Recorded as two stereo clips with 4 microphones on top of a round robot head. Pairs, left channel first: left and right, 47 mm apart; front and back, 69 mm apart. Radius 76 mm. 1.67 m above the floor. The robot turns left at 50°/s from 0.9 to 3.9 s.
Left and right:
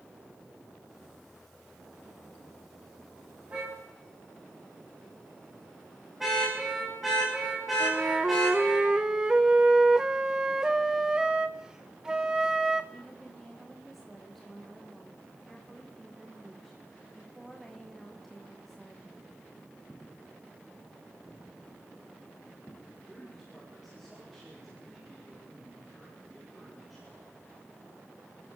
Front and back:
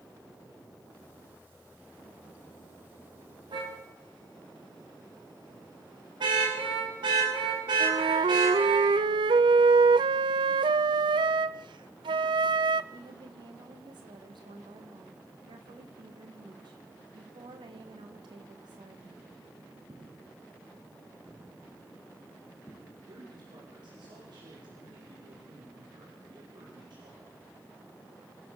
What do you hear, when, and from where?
3.5 s a car horn: 155° right, 5.5 m; by 8.8 s 175° right, 5.5 m
7.8 s a flute: 170° right, 0.6 m
12.9 s a woman speaking: straight behind, 2 m
19.9 s footsteps: 170° left, 2.5 m; by 24.1 s 45° left, 4 m
23.1 s a man speaking: straight behind, 5.5 m